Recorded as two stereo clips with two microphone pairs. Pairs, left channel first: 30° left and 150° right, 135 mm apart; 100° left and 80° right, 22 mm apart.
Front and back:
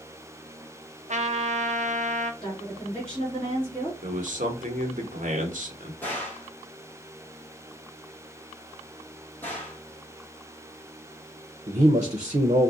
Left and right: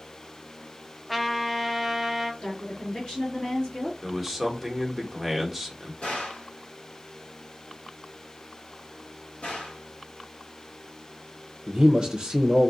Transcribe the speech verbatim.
Doctor, the conviction of the man's guilt? There was something in the glance. And And he must have seen all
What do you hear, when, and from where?
1.1 s a trumpet: straight behind, 0.6 m
2.4 s a woman speaking: 115° left, 1.9 m
4.0 s a man speaking: 170° right, 1.0 m
6.0 s a gunshot: 105° left, 1.9 m
11.7 s a man speaking: 135° right, 0.6 m